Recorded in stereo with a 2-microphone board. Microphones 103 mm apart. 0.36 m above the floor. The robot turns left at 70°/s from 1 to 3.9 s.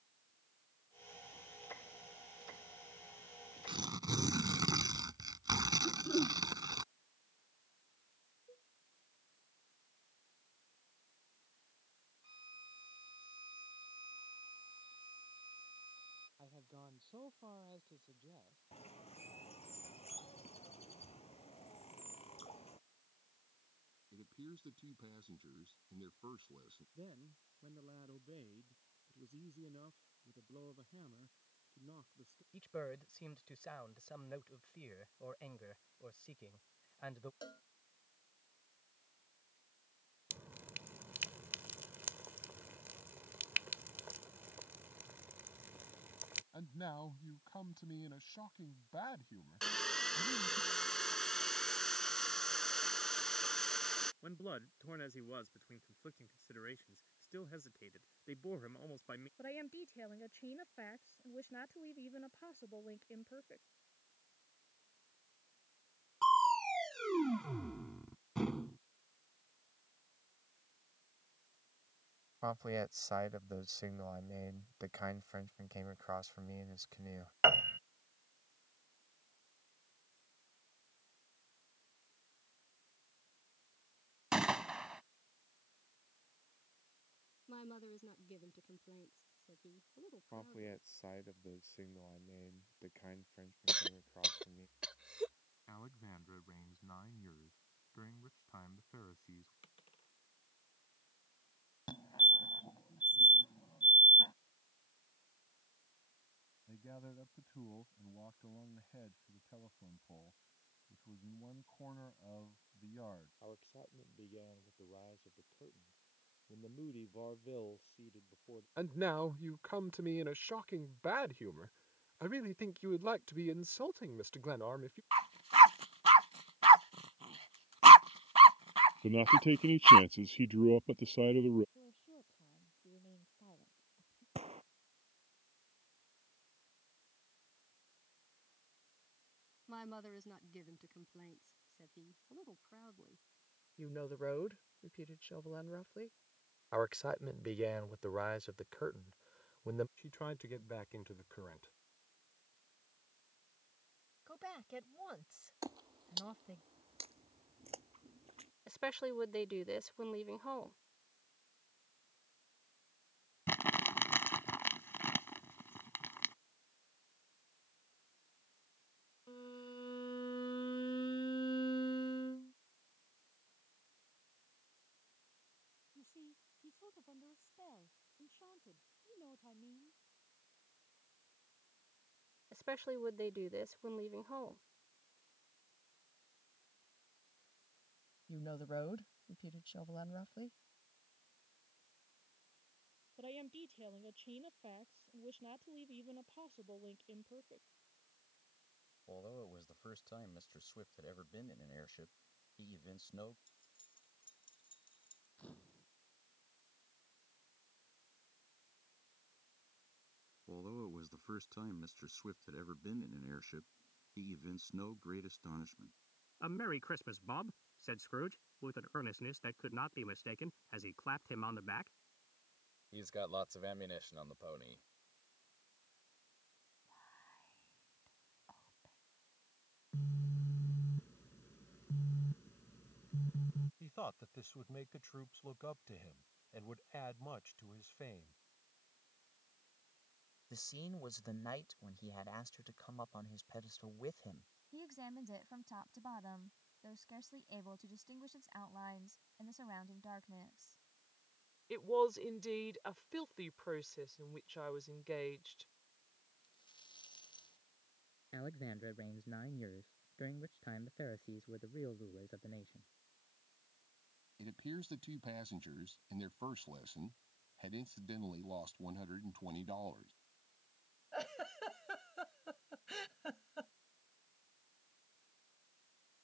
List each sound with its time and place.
3.7 s tearing paper: 50° right (ahead or behind); by 6.8 s 40° right (ahead or behind)
5.8 s throat clearing: 25° left (ahead or behind)
8.5 s a cowbell: 70° left (ahead or behind)
12.2 s a violin: 55° right (ahead or behind)
16.4 s a man speaking: 45° right (ahead or behind)
18.7 s a bird: 80° left
24.1 s a man speaking: 55° right (ahead or behind)
26.9 s a man speaking: 75° right (ahead or behind)
32.5 s a man speaking: 10° left (ahead or behind)
37.4 s a cowbell: 45° left (ahead or behind)
40.3 s dripping: 20° right (ahead or behind)
46.5 s a man speaking: 45° left (ahead or behind)
49.6 s sawing: 5° left (ahead or behind)
54.2 s a man speaking: 25° left (ahead or behind)
59.4 s a woman speaking: 20° left (ahead or behind)
66.2 s crushing: 5° left (ahead or behind)
72.4 s a man speaking: 35° right (ahead or behind)
77.4 s a piano: 25° right (ahead or behind)
84.3 s a gunshot: 5° right (ahead or behind)
87.5 s a woman speaking: 70° left (ahead or behind)
90.3 s a man speaking: 25° left (ahead or behind)
93.7 s a cough: 10° right (ahead or behind)
95.7 s a man speaking: 40° left (ahead or behind)
99.6 s a dropped coin: 60° left (ahead or behind)
101.9 s a fire alarm: 45° left (ahead or behind)
106.7 s a man speaking: 25° left (ahead or behind)
113.4 s a man speaking: 70° left (ahead or behind)
118.8 s a man speaking: 20° right (ahead or behind)
125.1 s a dog barking: 75° right (ahead or behind)
129.0 s a man speaking: 70° right (ahead or behind)
131.8 s a woman speaking: 75° left (ahead or behind)
134.3 s a gunshot: 80° right
139.7 s a woman speaking: centre (ahead or behind)
143.8 s a woman speaking: 15° left (ahead or behind)
146.7 s a man speaking: 5° right (ahead or behind)
150.0 s a man speaking: 20° left (ahead or behind)
154.3 s a woman speaking: 10° right (ahead or behind)
155.6 s footsteps: 35° right (ahead or behind); by 158.5 s 80° right
158.7 s a woman speaking: 10° right (ahead or behind)
163.5 s crumpling: 20° left (ahead or behind)
169.3 s a violin: 50° left (ahead or behind)
175.9 s a woman speaking: 25° left (ahead or behind)
182.5 s a woman speaking: 25° right (ahead or behind)
188.3 s a woman speaking: 50° left (ahead or behind)
193.2 s a woman speaking: 70° right (ahead or behind)
199.1 s a man speaking: 45° left (ahead or behind)
203.5 s cutlery clinking: 55° left (ahead or behind)
205.4 s a camera shutter: 15° left (ahead or behind)
210.5 s a man speaking: 35° right (ahead or behind)
216.4 s a man speaking: 30° left (ahead or behind)
222.9 s a man speaking: 40° right (ahead or behind)
226.8 s whispering: 20° left (ahead or behind)
229.9 s a phone buzzing: 25° left (ahead or behind)
233.8 s a man speaking: 25° left (ahead or behind)
240.5 s a man speaking: 35° left (ahead or behind)
244.7 s a woman speaking: 35° right (ahead or behind)
251.7 s a woman speaking: centre (ahead or behind)
256.4 s a rattle: 50° left (ahead or behind)
258.3 s a man speaking: 45° left (ahead or behind)
264.4 s a man speaking: 65° right (ahead or behind)
271.1 s a giggle: centre (ahead or behind)